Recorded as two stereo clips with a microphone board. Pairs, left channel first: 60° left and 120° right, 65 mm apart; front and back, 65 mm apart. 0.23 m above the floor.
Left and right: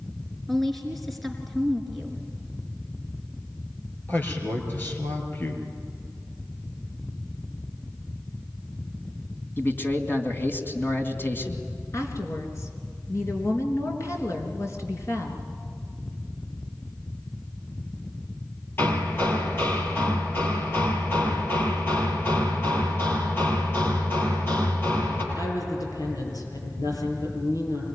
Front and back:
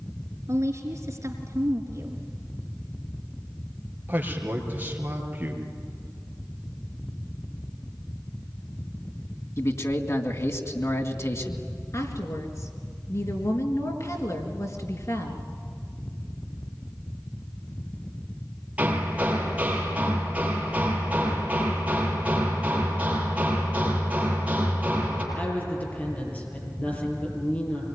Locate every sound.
0.5 s a woman speaking: 150° left, 4 m
4.1 s a man speaking: 120° left, 4.5 m
9.6 s a man speaking: 20° left, 2 m
11.9 s a woman speaking: 30° left, 3.5 m
18.8 s hammering: 115° left, 6 m
25.3 s a woman speaking: 65° left, 6.5 m